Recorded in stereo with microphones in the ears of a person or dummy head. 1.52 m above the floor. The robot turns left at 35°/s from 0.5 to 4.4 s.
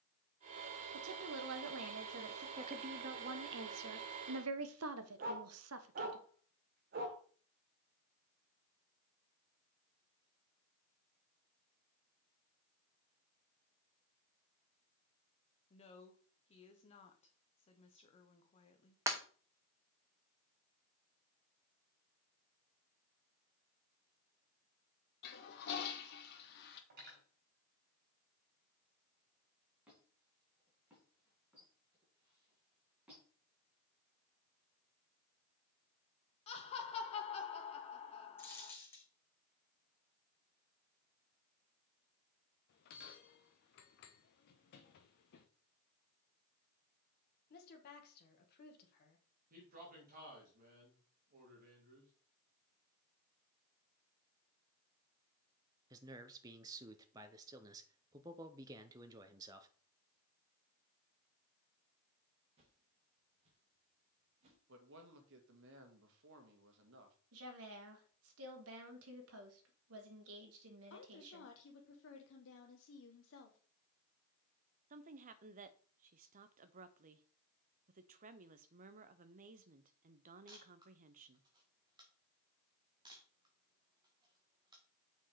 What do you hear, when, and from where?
0.9 s a woman speaking: 80° right, 0.8 m; by 2.5 s 135° right, 0.8 m
2.6 s a woman speaking: 25° right, 1.0 m; by 6.2 s 90° right, 1.0 m
5.2 s a dog barking: 50° right (ahead or behind), 1.6 m
15.7 s a woman speaking: 30° left (ahead or behind), 1.3 m
19.1 s breaking glass: 15° right (ahead or behind), 1.0 m
25.2 s a toilet flushing: 65° left (ahead or behind), 1.3 m
26.9 s cutlery clinking: 55° right (ahead or behind), 3.5 m
29.9 s a squeak: 5° right (ahead or behind), 2.5 m
36.5 s laughter: 35° left (ahead or behind), 1.7 m
38.4 s a dropped coin: 10° left (ahead or behind), 1.7 m
42.7 s a bell: 55° left (ahead or behind), 1.0 m
47.5 s a woman speaking: 60° left (ahead or behind), 1.6 m
49.5 s a man speaking: 50° right (ahead or behind), 2.5 m
55.9 s a man speaking: 20° right (ahead or behind), 0.6 m
62.6 s a whoosh: 35° right (ahead or behind), 1.1 m
64.7 s a man speaking: 70° right (ahead or behind), 1.6 m
67.3 s a woman speaking: 75° right (ahead or behind), 1.7 m
70.9 s a woman speaking: 80° left, 2 m
74.9 s a woman speaking: 45° right (ahead or behind), 0.7 m
80.5 s a camera shutter: 25° right (ahead or behind), 1.7 m